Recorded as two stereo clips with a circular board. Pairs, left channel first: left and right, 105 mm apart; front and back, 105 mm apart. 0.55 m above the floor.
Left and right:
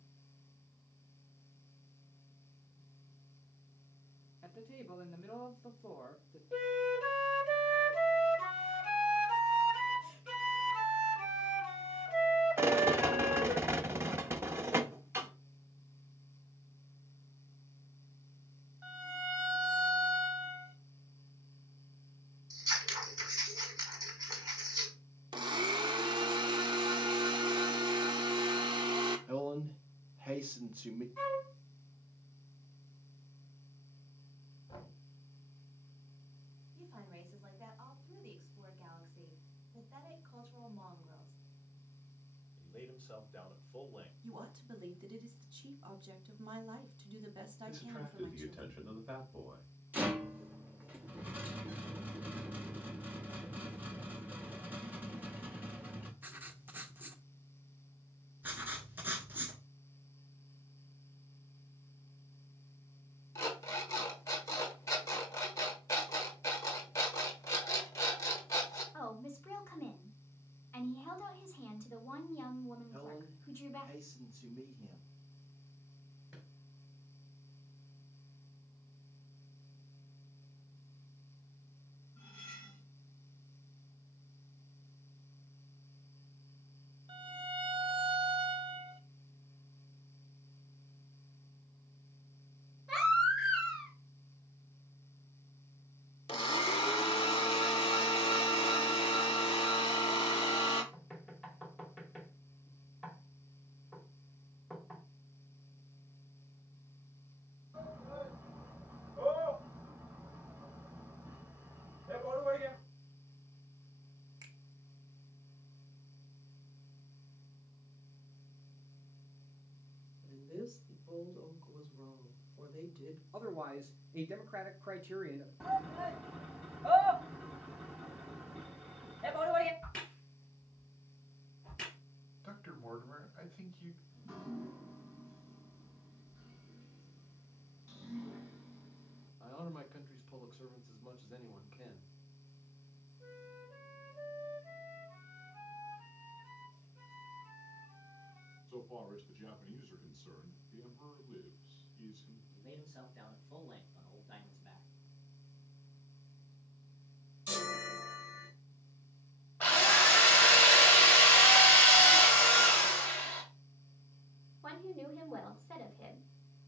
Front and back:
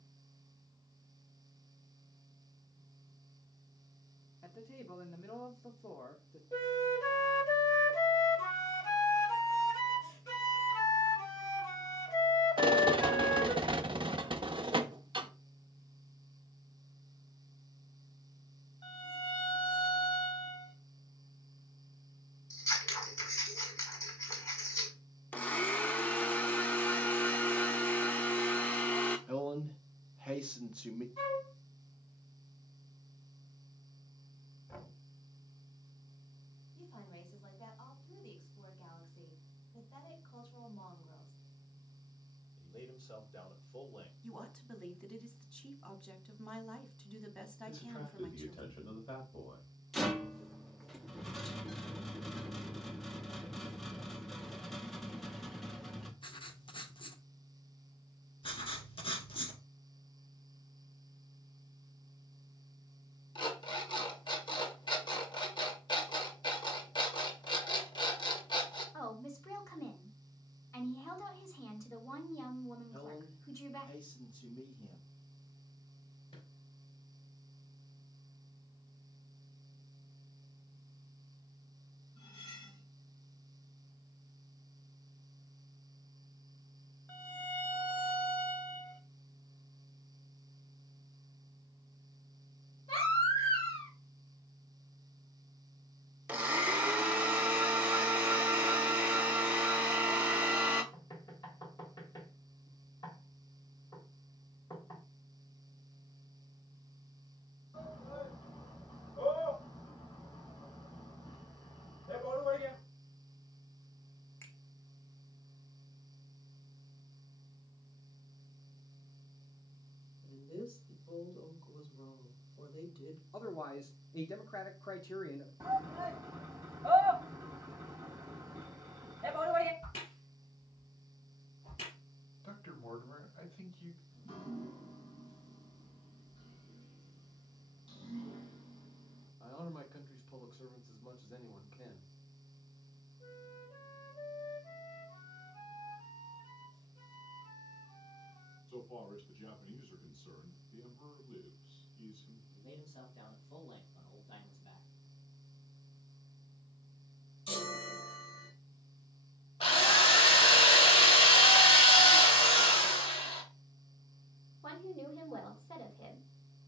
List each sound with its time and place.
4.4 s a man speaking: 30° left, 1.2 m
6.5 s a flute: 20° right, 1.1 m
12.6 s a rattle: 150° right, 0.5 m
18.8 s a violin: 15° right, 3 m
22.5 s scissors: 45° right, 1.5 m
25.3 s a blender: 70° right, 0.6 m
29.3 s a man speaking: 115° right, 0.7 m
31.2 s a flute: 10° left, 2.5 m
34.7 s knocking: 65° left, 1.1 m
36.8 s a woman speaking: 30° right, 2 m
42.6 s a man speaking: 20° left, 1.5 m
44.2 s a woman speaking: 80° right, 1.1 m
47.7 s a man speaking: 10° right, 2.5 m
49.9 s a rattle: 85° right, 0.8 m
56.2 s writing: 20° right, 0.6 m
58.4 s writing: 20° right, 1.1 m
63.4 s an alarm clock: 35° left, 1.1 m
68.9 s a woman speaking: 40° left, 1.5 m
72.9 s a man speaking: 25° right, 3 m
76.3 s a drawer: 10° right, 3 m
82.2 s cutlery clinking: 15° left, 2 m
87.1 s a violin: 70° right, 0.6 m
92.9 s a baby crying: 5° right, 4 m
96.3 s a blender: 105° left, 0.9 m
100.9 s knocking: straight ahead, 1.2 m
107.7 s a shout: 30° right, 2 m
114.4 s a finger snap: 55° right, 1.4 m
120.2 s a woman speaking: 10° right, 2.5 m
123.3 s a man speaking: 30° right, 0.8 m
125.6 s a shout: 160° right, 0.7 m
129.8 s a crack: 5° left, 3 m
132.4 s a man speaking: 5° left, 2.5 m
134.1 s dripping: 10° right, 3.5 m
139.4 s a man speaking: 10° left, 1.6 m
143.2 s a flute: 15° right, 2.5 m
148.7 s a man speaking: straight ahead, 3.5 m
152.5 s a man speaking: 10° left, 3.5 m
157.5 s a chime: 15° right, 4 m
159.6 s a drill: 20° left, 1.4 m
164.6 s a woman speaking: 15° left, 1.8 m